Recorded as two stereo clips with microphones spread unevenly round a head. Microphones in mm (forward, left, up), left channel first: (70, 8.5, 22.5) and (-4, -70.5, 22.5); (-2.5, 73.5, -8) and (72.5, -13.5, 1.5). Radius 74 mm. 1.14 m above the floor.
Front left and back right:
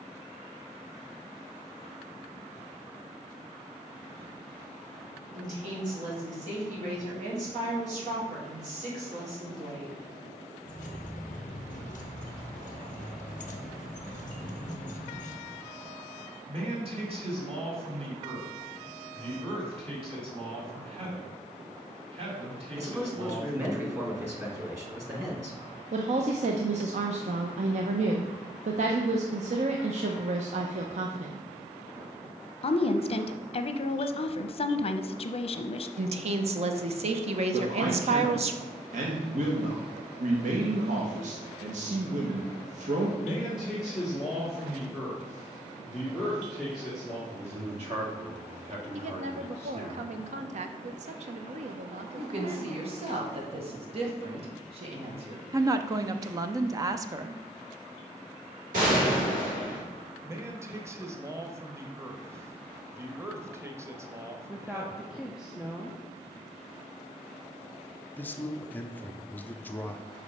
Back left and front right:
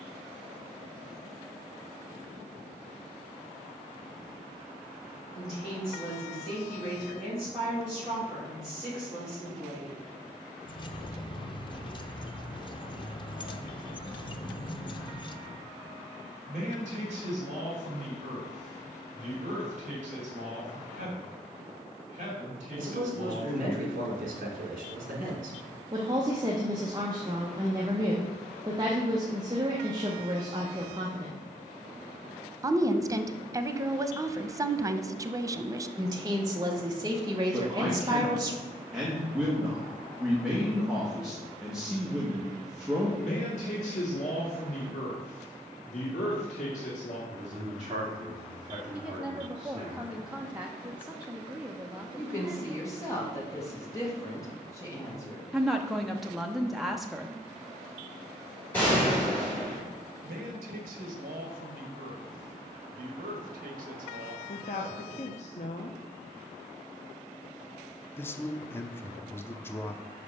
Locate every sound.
5.3 s a woman speaking: 140° right, 3.5 m
10.7 s keys jangling: 85° left, 0.7 m
16.5 s a man speaking: 95° right, 3 m
22.8 s a man speaking: 70° right, 2.5 m
25.9 s a woman speaking: 115° right, 0.7 m
32.6 s a woman speaking: 15° left, 0.6 m
36.0 s a woman speaking: 115° right, 0.9 m
37.5 s a man speaking: 135° right, 1.1 m
43.2 s a man speaking: 140° left, 1.7 m
47.3 s a man speaking: 115° right, 2.5 m
48.9 s a woman speaking: 135° right, 0.8 m
52.2 s a woman speaking: 160° right, 1.5 m
55.5 s a woman speaking: 145° right, 0.5 m
58.7 s a gunshot: 150° right, 3 m
60.2 s a man speaking: 65° right, 1.2 m
64.5 s a woman speaking: 145° left, 0.6 m
68.2 s a man speaking: 100° left, 0.5 m